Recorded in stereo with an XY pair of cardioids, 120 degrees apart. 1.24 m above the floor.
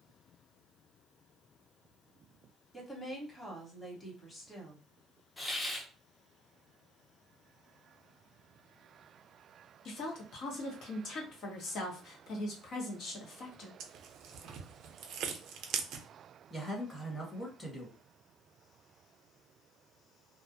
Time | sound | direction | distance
2.7 | a woman speaking | 15° left | 1.2 m
5.4 | a hiss | 15° left | 0.7 m
9.8 | a woman speaking | 60° left | 1.1 m
13.8 | tearing paper | 70° right | 0.6 m
16.5 | a man speaking | 15° left | 1.5 m